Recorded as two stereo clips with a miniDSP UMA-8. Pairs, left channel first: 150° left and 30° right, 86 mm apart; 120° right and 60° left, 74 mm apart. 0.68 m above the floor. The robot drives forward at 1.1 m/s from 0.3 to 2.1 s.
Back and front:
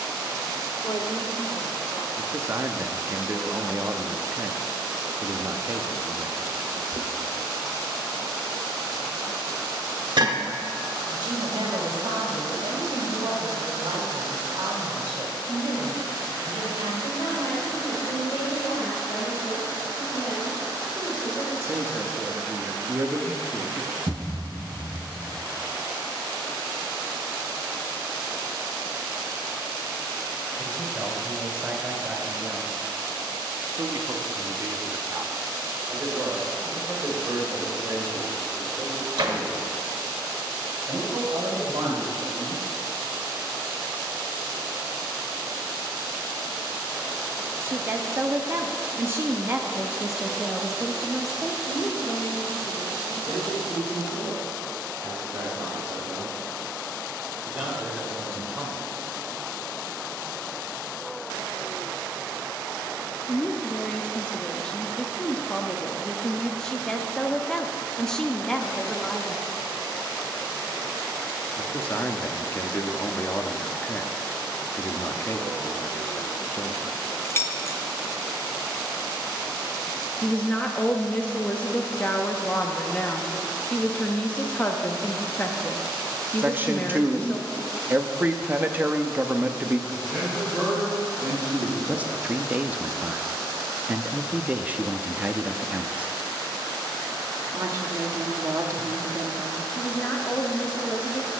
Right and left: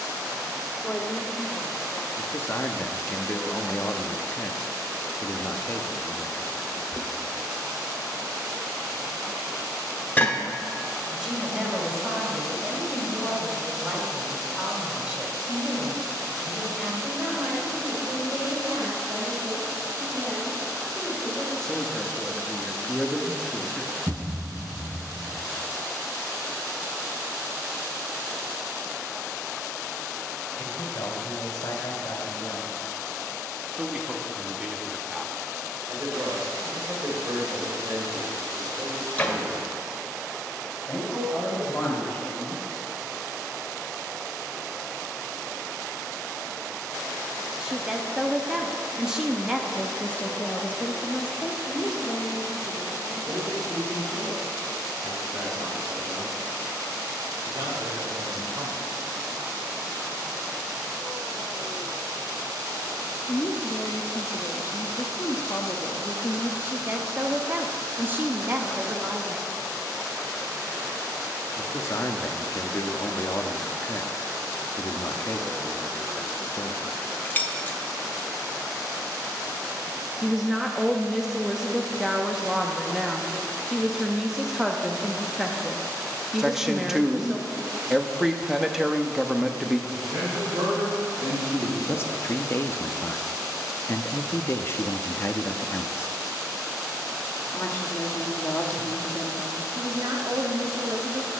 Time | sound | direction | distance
0.8 | a woman speaking | 160° left | 1.5 m
2.2 | a man speaking | 75° right | 0.6 m
6.9 | knocking | 55° right | 1.1 m
11.1 | a woman speaking | 20° right | 2.5 m
17.0 | a woman speaking | 105° left | 4.5 m
21.6 | a man speaking | 40° right | 0.9 m
24.1 | a thud | 20° left | 0.8 m
30.5 | a man speaking | 105° right | 2 m
33.7 | a man speaking | 5° right | 0.9 m
35.9 | a man speaking | 20° left | 3 m
39.2 | a door slam | 55° right | 1.8 m
40.9 | a man speaking | 55° right | 2.5 m
47.6 | a woman speaking | 10° right | 0.8 m
50.0 | a woman speaking | 110° right | 0.7 m
51.7 | a woman speaking | 165° right | 1.6 m
53.2 | a man speaking | 15° left | 3 m
57.5 | a man speaking | 45° left | 2.5 m
63.3 | a woman speaking | 140° right | 0.7 m
66.6 | a woman speaking | 75° left | 0.8 m
71.6 | a man speaking | 155° right | 0.7 m
77.2 | keys jangling | 170° right | 0.7 m
80.2 | a woman speaking | 135° left | 0.7 m
86.4 | a man speaking | 15° right | 0.6 m
89.9 | a man speaking | 60° left | 3.5 m
91.9 | a man speaking | 90° right | 0.6 m
97.5 | a woman speaking | 75° right | 0.9 m
99.8 | a woman speaking | 85° left | 0.9 m